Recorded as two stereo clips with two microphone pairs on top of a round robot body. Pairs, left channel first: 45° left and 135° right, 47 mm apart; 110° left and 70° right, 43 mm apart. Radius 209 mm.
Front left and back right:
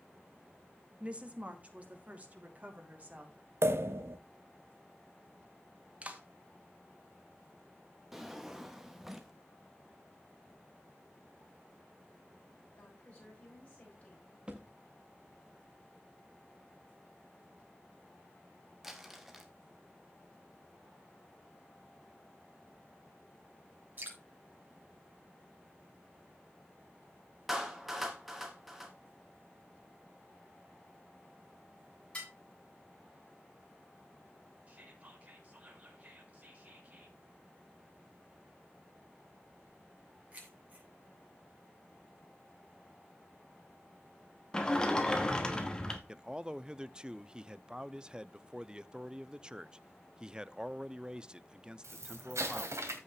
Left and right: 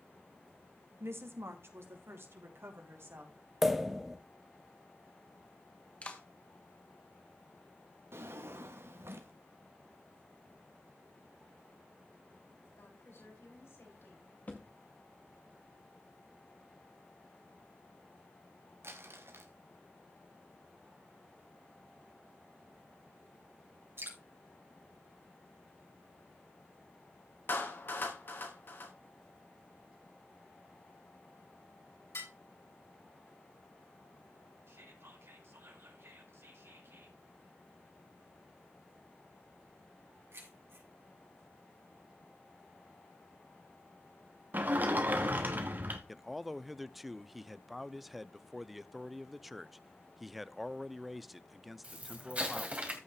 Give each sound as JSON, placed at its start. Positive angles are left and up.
{"t": 1.0, "sound": "a woman speaking", "azimuth_deg": -70, "distance_m": 2.0}
{"t": 3.6, "sound": "a pop", "azimuth_deg": -155, "distance_m": 1.1}
{"t": 6.0, "sound": "a clap", "azimuth_deg": 170, "distance_m": 2.0}
{"t": 8.1, "sound": "a drawer", "azimuth_deg": -45, "distance_m": 0.8}
{"t": 12.8, "sound": "a woman speaking", "azimuth_deg": 105, "distance_m": 8.0}
{"t": 14.5, "sound": "a thud", "azimuth_deg": 150, "distance_m": 0.6}
{"t": 18.8, "sound": "crumpling", "azimuth_deg": -50, "distance_m": 1.1}
{"t": 24.0, "sound": "dripping", "azimuth_deg": -85, "distance_m": 5.0}
{"t": 27.5, "sound": "a clap", "azimuth_deg": 140, "distance_m": 2.0}
{"t": 32.1, "sound": "dishes clattering", "azimuth_deg": 105, "distance_m": 8.0}
{"t": 34.7, "sound": "whispering", "azimuth_deg": -75, "distance_m": 4.5}
{"t": 40.3, "sound": "keys jangling", "azimuth_deg": -75, "distance_m": 4.5}
{"t": 44.5, "sound": "a sliding door", "azimuth_deg": -25, "distance_m": 1.1}
{"t": 46.1, "sound": "a man speaking", "azimuth_deg": -140, "distance_m": 0.7}
{"t": 51.8, "sound": "an explosion", "azimuth_deg": -130, "distance_m": 2.0}